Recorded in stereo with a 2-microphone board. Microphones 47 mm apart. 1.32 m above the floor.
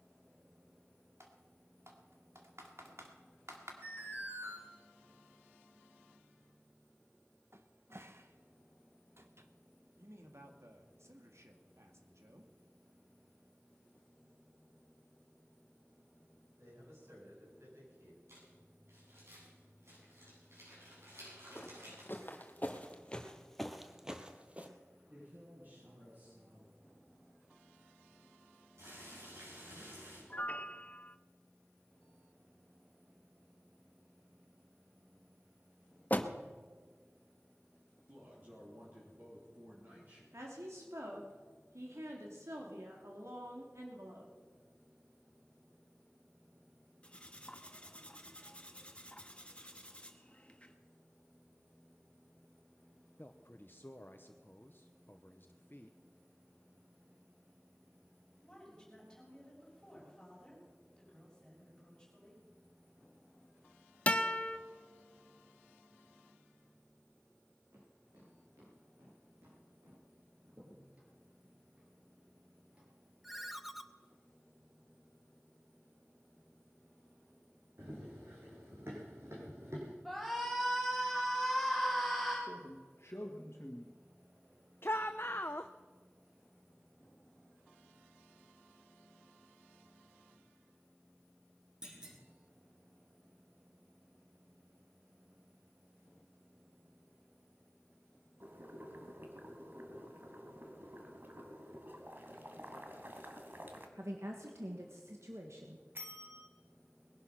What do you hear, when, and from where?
1.2 s typing on a keyboard: 75° right (ahead or behind), 1.9 m
3.8 s an alarm: 60° right (ahead or behind), 8.5 m
7.5 s a cupboard door: 65° right (ahead or behind), 1.0 m
10.0 s a man speaking: 75° right (ahead or behind), 2.0 m
16.6 s a man speaking: 90° right, 9.5 m
18.3 s crumpling: 75° right (ahead or behind), 9 m
21.6 s footsteps: 50° left (ahead or behind), 2 m; by 24.7 s 35° right (ahead or behind), 1.6 m
25.1 s a man speaking: 50° right (ahead or behind), 7.5 m
28.8 s boiling: 75° right (ahead or behind), 9 m
30.3 s a piano: 30° left (ahead or behind), 0.5 m
36.1 s a door slam: 35° left (ahead or behind), 0.9 m
38.1 s a man speaking: 40° right (ahead or behind), 3.5 m
40.3 s a woman speaking: 85° right, 2.5 m
47.0 s cutlery clinking: 25° left (ahead or behind), 1.3 m
53.2 s a man speaking: 45° left (ahead or behind), 0.8 m
58.4 s a woman speaking: 5° left (ahead or behind), 6 m
64.1 s a guitar: 30° left (ahead or behind), 0.9 m
67.7 s footsteps: 80° right, 8 m; by 70.3 s 70° right (ahead or behind), 6.5 m
70.4 s a crack: 30° right (ahead or behind), 4.5 m
73.2 s a ringtone: 5° right (ahead or behind), 0.7 m
77.8 s running footsteps: 60° right (ahead or behind), 4.5 m; by 80.0 s 70° right (ahead or behind), 4 m
80.0 s a shout: 5° right (ahead or behind), 2 m
82.5 s a man speaking: 60° left (ahead or behind), 1.7 m
84.8 s a shout: 55° left (ahead or behind), 0.5 m
91.8 s a clunk: 15° right (ahead or behind), 3.5 m
98.4 s boiling: 45° right (ahead or behind), 1.8 m
104.0 s a woman speaking: 75° right (ahead or behind), 1.6 m
106.0 s a bell: 50° right (ahead or behind), 1.6 m